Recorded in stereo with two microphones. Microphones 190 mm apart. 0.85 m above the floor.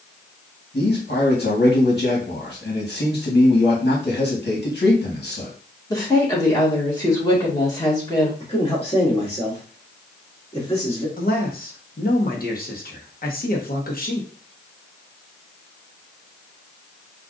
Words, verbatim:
These pirates are regular jaguars, and it seems to me we ought not to hesitate to treat them as such. The fate of the others whose wickedness has been... I couldn't help saying to myself, if this is... Alas, no, my dear sister, I see a flock of sheep.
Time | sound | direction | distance
0.7 | a man speaking | 70° left (ahead or behind) | 1.4 m
5.9 | a woman speaking | 20° left (ahead or behind) | 1.6 m
8.4 | a man speaking | 30° left (ahead or behind) | 2.0 m
11.2 | a man speaking | 55° left (ahead or behind) | 1.0 m